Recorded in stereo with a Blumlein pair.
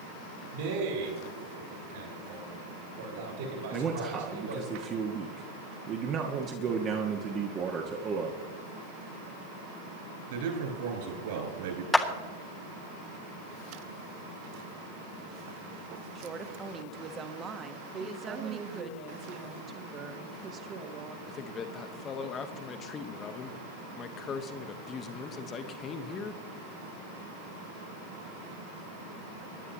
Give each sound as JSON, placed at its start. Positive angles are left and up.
{"t": 0.5, "sound": "a man speaking", "azimuth_deg": -65, "distance_m": 4.5}
{"t": 3.7, "sound": "a man speaking", "azimuth_deg": -30, "distance_m": 1.3}
{"t": 10.3, "sound": "a man speaking", "azimuth_deg": -55, "distance_m": 5.0}
{"t": 11.9, "sound": "a clap", "azimuth_deg": 10, "distance_m": 1.1}
{"t": 16.1, "sound": "a woman speaking", "azimuth_deg": -20, "distance_m": 1.3}
{"t": 17.9, "sound": "a woman speaking", "azimuth_deg": -35, "distance_m": 1.6}
{"t": 21.3, "sound": "a man speaking", "azimuth_deg": 25, "distance_m": 1.3}